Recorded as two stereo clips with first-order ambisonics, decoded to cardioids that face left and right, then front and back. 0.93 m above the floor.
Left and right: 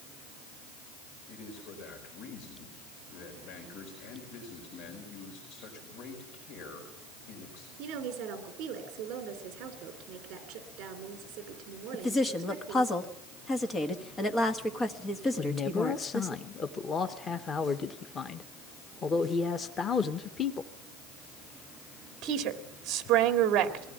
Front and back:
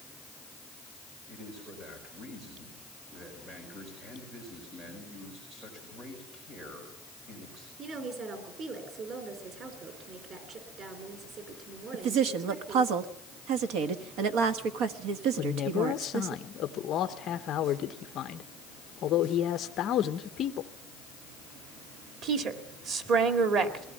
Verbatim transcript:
It is for that reason that bankers and businessmen used such great care in You know, he said Uncle Felix, who loaned us his houseboat to make that trip down the Mississippi to New Orleans. The physician looked puzzled, hesitated, and at last requested his visitor to be more explicit. Never a sign of the lost half hour did he find, although he asked thousands of people. Peter, sprang erect,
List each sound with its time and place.
1.3 s a man speaking: 115° left, 5 m
7.8 s a woman speaking: 125° right, 3.5 m
11.9 s a woman speaking: 160° left, 1.4 m
15.4 s a man speaking: 35° left, 0.8 m
22.2 s a woman speaking: 135° right, 2 m